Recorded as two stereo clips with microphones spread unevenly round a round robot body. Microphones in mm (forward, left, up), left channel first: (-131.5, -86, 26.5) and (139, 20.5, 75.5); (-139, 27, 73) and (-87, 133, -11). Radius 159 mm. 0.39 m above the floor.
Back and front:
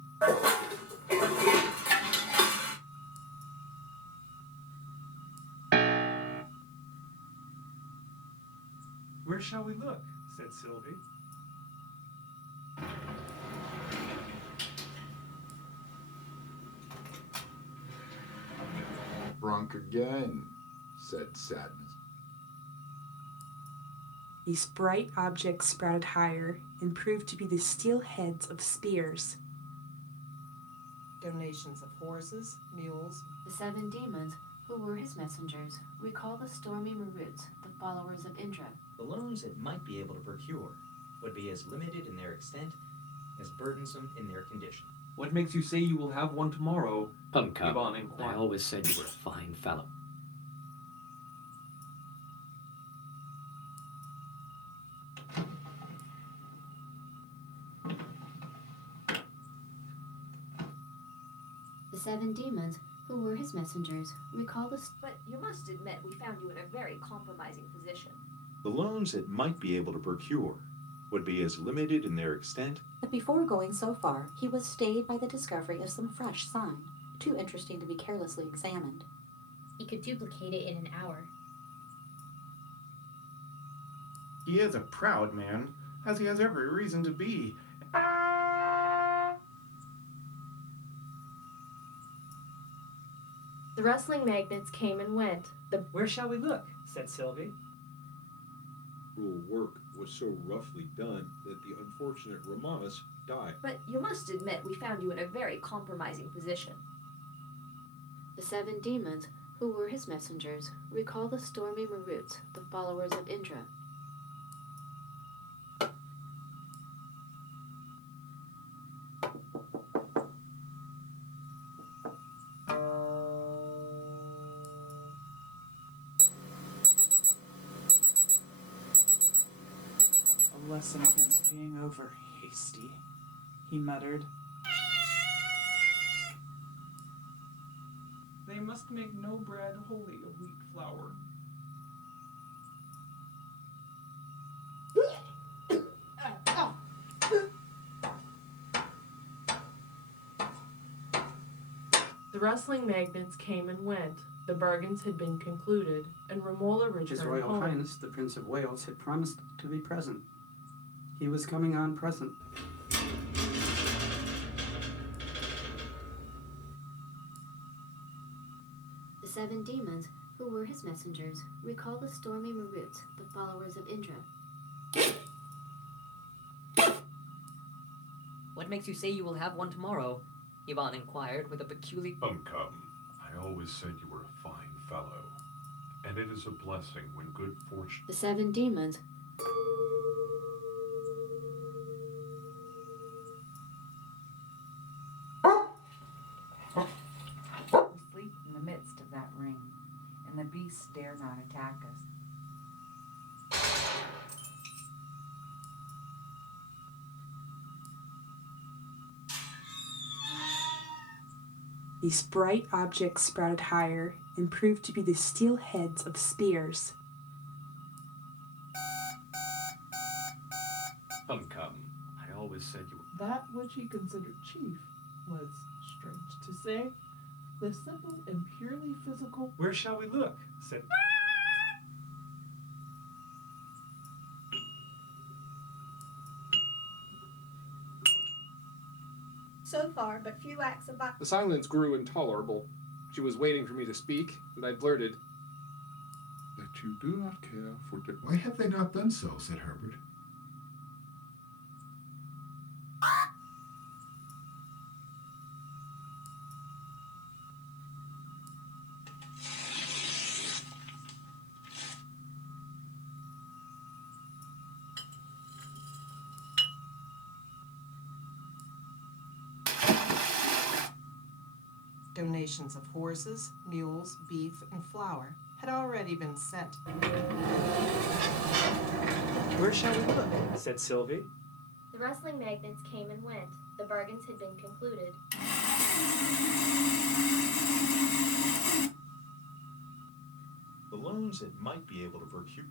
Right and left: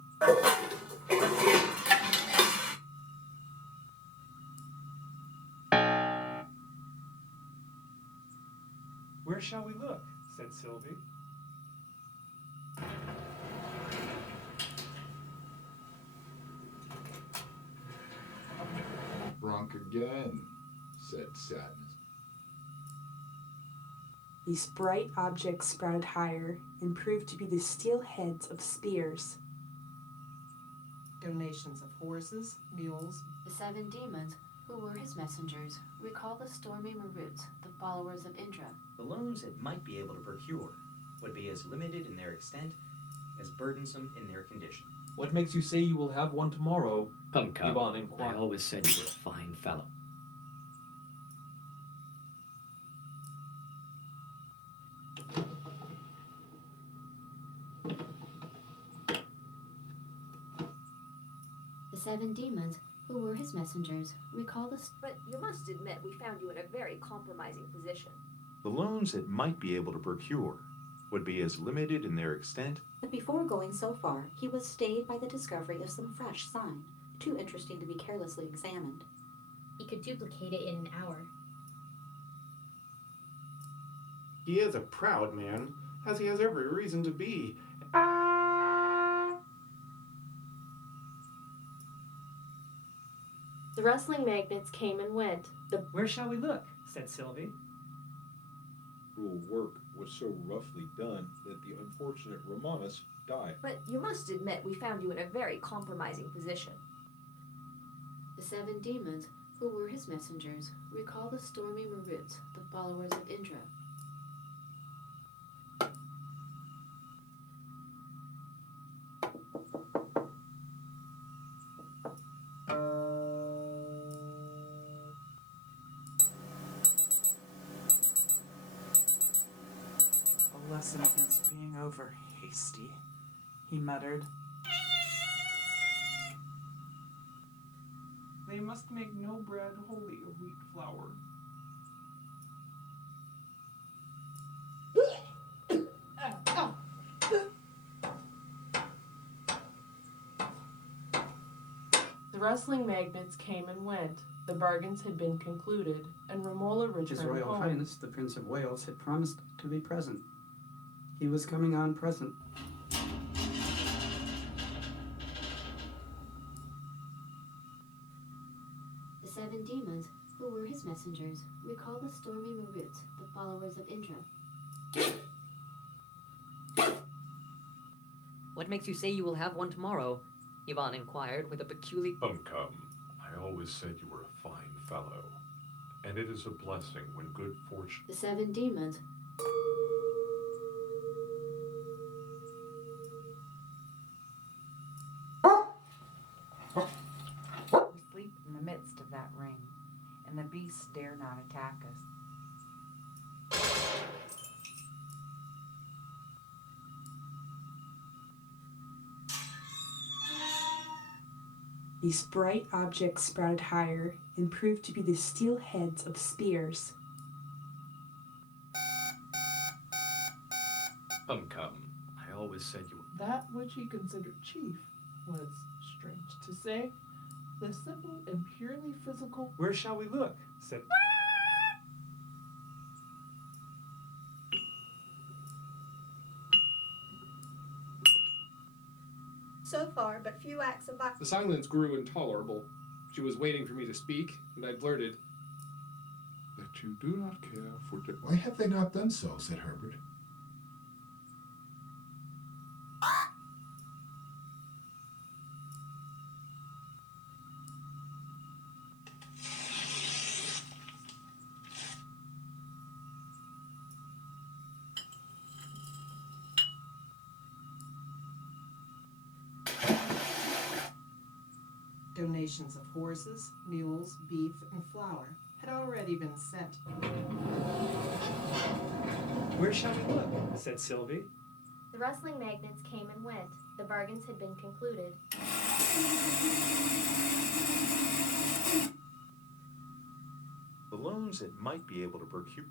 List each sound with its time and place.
0.2 s dishes clattering: 110° left, 1.1 m
5.7 s a piano: 75° left, 0.6 m
9.2 s a man speaking: 65° left, 1.8 m
12.8 s a sliding door: 130° left, 1.4 m
19.4 s a man speaking: 95° right, 1.2 m
24.5 s a woman speaking: straight ahead, 0.8 m
31.2 s a woman speaking: 90° left, 1.6 m
33.5 s a woman speaking: 110° left, 2.5 m
39.0 s a man speaking: 100° left, 2.0 m
45.2 s a man speaking: 150° left, 1.1 m
47.3 s a man speaking: 145° right, 0.9 m
48.8 s a clunk: 125° left, 0.7 m
55.2 s a drawer: 105° left, 2.5 m
61.9 s a woman speaking: 165° left, 1.4 m
65.0 s a woman speaking: 130° left, 1.6 m
68.6 s a man speaking: 85° left, 0.9 m
73.0 s a woman speaking: 55° right, 1.1 m
79.8 s a woman speaking: 145° right, 1.2 m
84.5 s a man speaking: 150° right, 1.6 m
87.9 s a trumpet: 120° left, 1.6 m
93.8 s a woman speaking: 175° right, 1.4 m
95.9 s a man speaking: 100° left, 1.6 m
99.2 s a man speaking: 145° right, 0.9 m
103.6 s a woman speaking: 130° left, 1.4 m
108.4 s a woman speaking: 90° right, 1.0 m
113.1 s chopping: 115° left, 1.7 m
119.3 s knocking: 60° left, 0.6 m
122.7 s a guitar: 140° right, 1.0 m
126.2 s an alarm: 85° left, 2.5 m
130.5 s a woman speaking: 90° left, 0.8 m
134.6 s a cat meowing: 65° left, 1.5 m
138.5 s a woman speaking: 65° left, 2.5 m
144.9 s a shout: 100° left, 1.4 m
146.5 s tapping: 145° right, 1.2 m
152.3 s a woman speaking: 85° left, 1.7 m
157.1 s a man speaking: 115° left, 1.3 m
162.4 s a rattle: 35° right, 1.4 m
169.2 s a woman speaking: 45° right, 1.2 m
174.9 s a zipper: 45° right, 0.8 m
178.6 s a man speaking: 120° left, 1.1 m
182.2 s a man speaking: 120° left, 1.8 m
188.1 s a woman speaking: 50° right, 0.9 m
189.4 s a clink: 100° left, 1.6 m
195.4 s a dog barking: 115° left, 1.7 m
197.9 s a woman speaking: 130° left, 1.7 m
203.5 s a gunshot: 80° left, 2 m
209.3 s a squeak: 110° left, 2.5 m
212.0 s a woman speaking: 75° right, 0.8 m
218.7 s an alarm clock: 110° left, 1.3 m
221.3 s a man speaking: 110° left, 1.3 m
223.1 s a woman speaking: 105° left, 1.7 m
229.6 s a man speaking: 65° left, 1.2 m
230.9 s singing: 165° left, 0.7 m
234.5 s a bell: 110° left, 1.0 m
239.7 s a woman speaking: 115° left, 2.0 m
241.2 s a man speaking: 130° right, 1.0 m
246.6 s a man speaking: 160° right, 1.0 m
248.2 s a man speaking: 165° right, 1.9 m
253.0 s an alarm: straight behind, 1.8 m
259.1 s tearing paper: 170° right, 0.8 m
265.0 s a clink: 85° left, 1.9 m
269.7 s a splash: straight ahead, 0.8 m
272.1 s a woman speaking: 80° right, 1.1 m
276.9 s a sliding door: 15° left, 0.6 m
279.6 s a man speaking: 105° right, 0.9 m
281.9 s a woman speaking: 95° left, 2.5 m
285.3 s sawing: 140° right, 1.2 m
290.9 s a man speaking: 145° left, 1.4 m